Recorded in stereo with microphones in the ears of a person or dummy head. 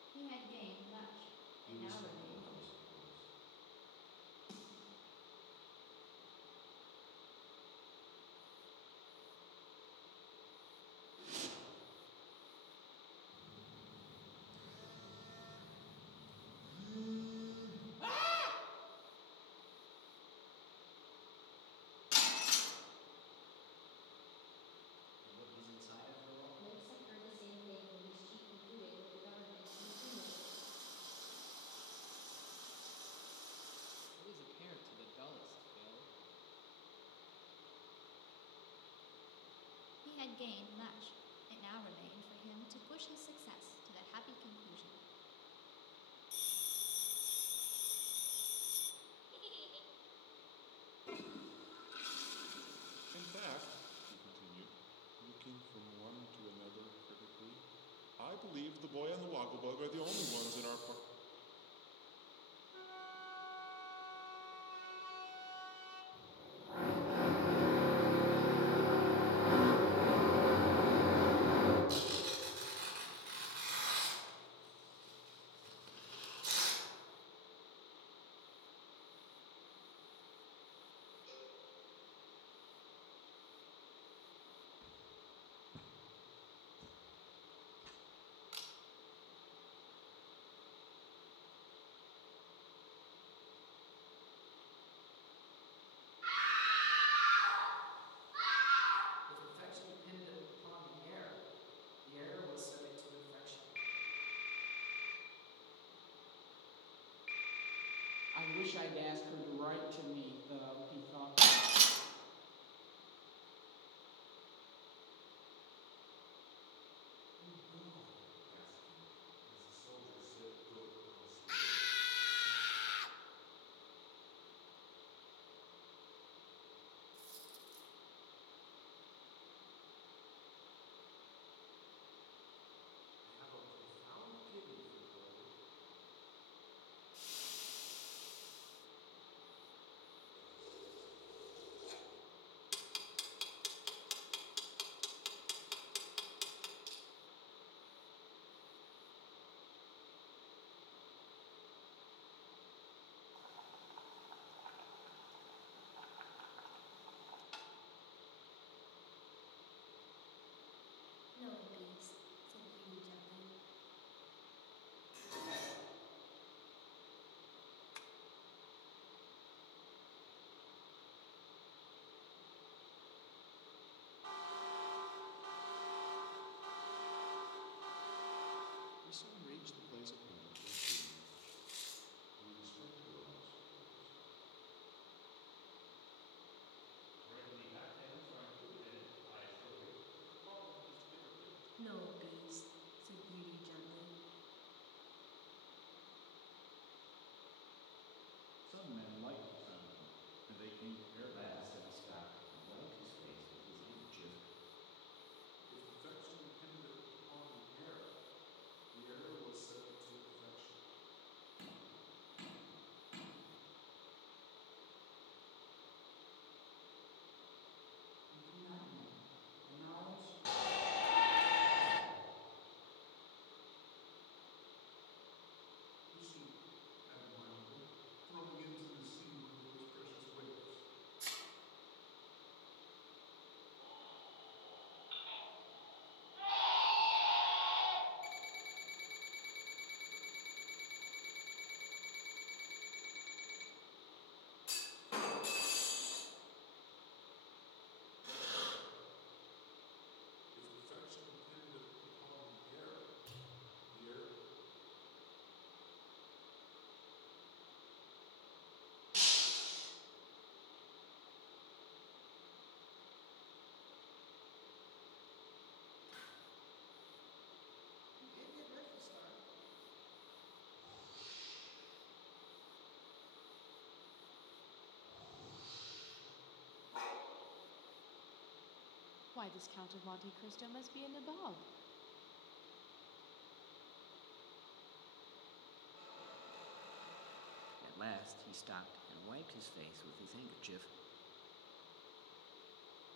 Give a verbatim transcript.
He had gained much in our age. He had gained much. It now remained for him to push his success to that happy conclusion. In fact, he continued, looking from one to another critically, I believe the boy and the Wogglebug are the only ones in our park. I wish I'd asked her to write to me, though, he thought. No, please, said Beauty gently. We soon reached the place of meeting. We respect your house. No, Beast, said Beauty gently. Some men liked the sound of him, and they came prepared to ask him back and wiped his face with his handkerchief. If affection depended upon the air, the air was subject to affection. You do not know. The knowledge. Throwing into the sea with those precious waves. If affection depended upon the air, the air Why, this Count of Monte Cristo must be a nabob. At last he stopped and wiped his face with his handkerchief.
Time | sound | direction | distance
0.1 | a woman speaking | 50° left (ahead or behind) | 1.3 m
1.7 | a man speaking | 20° left (ahead or behind) | 3 m
4.5 | a snare drum | 20° left (ahead or behind) | 0.8 m
11.2 | a whoosh | 40° right (ahead or behind) | 1.0 m
13.3 | a phone buzzing | 35° right (ahead or behind) | 1.8 m
18.0 | a scream | 15° left (ahead or behind) | 1.3 m
22.1 | breaking glass | 60° left (ahead or behind) | 2.5 m
25.2 | a man speaking | 60° right (ahead or behind) | 2 m
26.6 | a woman speaking | 20° left (ahead or behind) | 1.7 m
29.6 | a running tap | 25° right (ahead or behind) | 2 m
34.2 | a man speaking | 35° left (ahead or behind) | 0.7 m
40.0 | a woman speaking | 70° left (ahead or behind) | 0.9 m
46.3 | a bell | 50° left (ahead or behind) | 0.8 m
49.3 | a giggle | 5° right (ahead or behind) | 0.5 m
51.1 | a toilet flushing | 15° left (ahead or behind) | 0.7 m
53.1 | a man speaking | 35° right (ahead or behind) | 0.6 m
59.9 | laughter | centre (ahead or behind) | 1.8 m
62.7 | a flute | 60° right (ahead or behind) | 1.1 m
66.1 | a drill | 10° right (ahead or behind) | 4.5 m
71.9 | tearing paper | 55° right (ahead or behind) | 1.6 m
75.9 | breathing | 10° left (ahead or behind) | 2 m
81.3 | a cowbell | 30° right (ahead or behind) | 4 m
84.8 | a whoosh | 10° right (ahead or behind) | 0.5 m
88.5 | a camera shutter | 30° right (ahead or behind) | 0.8 m
96.2 | a scream | 75° right (ahead or behind) | 1.7 m
99.3 | a man speaking | 70° right (ahead or behind) | 4 m
103.8 | a phone ringing | centre (ahead or behind) | 2 m
108.3 | a woman speaking | 35° right (ahead or behind) | 1.2 m
111.4 | breaking glass | 40° right (ahead or behind) | 0.7 m
117.4 | a man speaking | 30° right (ahead or behind) | 3.5 m
121.5 | a scream | 60° left (ahead or behind) | 1.0 m
127.1 | a dropped coin | 55° right (ahead or behind) | 1.7 m
133.2 | a man speaking | 80° right | 1.9 m
137.1 | frying | 45° left (ahead or behind) | 0.7 m
140.3 | keys jangling | 50° left (ahead or behind) | 2.5 m
142.7 | ticking | centre (ahead or behind) | 1.5 m
146.9 | crushing | 60° right (ahead or behind) | 3 m
153.3 | boiling | 35° right (ahead or behind) | 0.6 m
157.5 | tapping | centre (ahead or behind) | 1.0 m
161.3 | a woman speaking | 50° left (ahead or behind) | 3 m
165.1 | dishes clattering | 30° left (ahead or behind) | 4.5 m
167.9 | tapping | 70° left (ahead or behind) | 0.8 m
174.2 | a buzzer | 75° right (ahead or behind) | 2 m
179.0 | a man speaking | 50° left (ahead or behind) | 1.1 m
180.6 | chewing | 10° left (ahead or behind) | 1.7 m
182.4 | a man speaking | 20° right (ahead or behind) | 2.5 m
187.2 | a man speaking | 25° right (ahead or behind) | 3.5 m
190.2 | a man speaking | 50° right (ahead or behind) | 4.5 m
191.8 | a woman speaking | 80° right | 1.4 m
198.7 | a man speaking | 55° right (ahead or behind) | 0.9 m
201.1 | a man speaking | 70° right (ahead or behind) | 3.5 m
205.7 | a man speaking | 55° left (ahead or behind) | 2 m
211.6 | hammering | 80° right | 4 m
218.3 | a woman speaking | 60° right (ahead or behind) | 2 m
220.4 | a shout | 60° left (ahead or behind) | 1.4 m
226.1 | a man speaking | 80° left | 4 m
231.2 | a thud | 40° right (ahead or behind) | 1.0 m
233.8 | a baby crying | 65° right (ahead or behind) | 3.5 m
238.2 | an alarm clock | 65° left (ahead or behind) | 2 m
244.7 | a clunk | 30° left (ahead or behind) | 2.5 m
248.2 | breathing | 15° right (ahead or behind) | 1.8 m
250.5 | a man speaking | 55° left (ahead or behind) | 2 m
253.3 | a pop | 75° right (ahead or behind) | 2.5 m
259.1 | breaking glass | 25° right (ahead or behind) | 0.8 m
266.1 | a hiss | 10° left (ahead or behind) | 1.5 m
268.2 | a man speaking | 70° right (ahead or behind) | 1.8 m
270.7 | a whoosh | 55° right (ahead or behind) | 3 m
276.9 | a dog barking | 70° left (ahead or behind) | 3.5 m
279.4 | a woman speaking | 15° left (ahead or behind) | 0.6 m
285.9 | a squeak | 25° right (ahead or behind) | 3.5 m
287.8 | a man speaking | 75° right (ahead or behind) | 0.5 m